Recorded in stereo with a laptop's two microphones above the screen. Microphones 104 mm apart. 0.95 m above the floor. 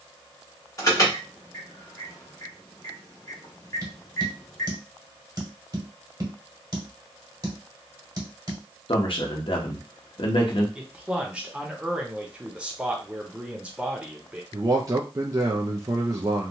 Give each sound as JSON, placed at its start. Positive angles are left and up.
{"t": 0.8, "sound": "an alarm", "side_deg": 30, "distance_m": 1.4}
{"t": 3.8, "sound": "tapping", "side_deg": -40, "distance_m": 1.7}
{"t": 8.9, "sound": "a man speaking", "side_deg": 55, "distance_m": 0.8}
{"t": 10.8, "sound": "a man speaking", "side_deg": -10, "distance_m": 0.6}
{"t": 14.5, "sound": "a man speaking", "side_deg": -35, "distance_m": 0.6}